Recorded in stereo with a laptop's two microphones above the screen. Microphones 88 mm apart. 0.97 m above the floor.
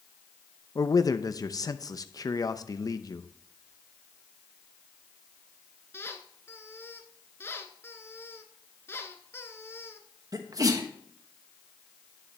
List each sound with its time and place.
0.8 s a man speaking: 45° left (ahead or behind), 0.6 m
5.9 s a squeak: 30° left (ahead or behind), 1.0 m
10.3 s a sneeze: 45° right (ahead or behind), 1.1 m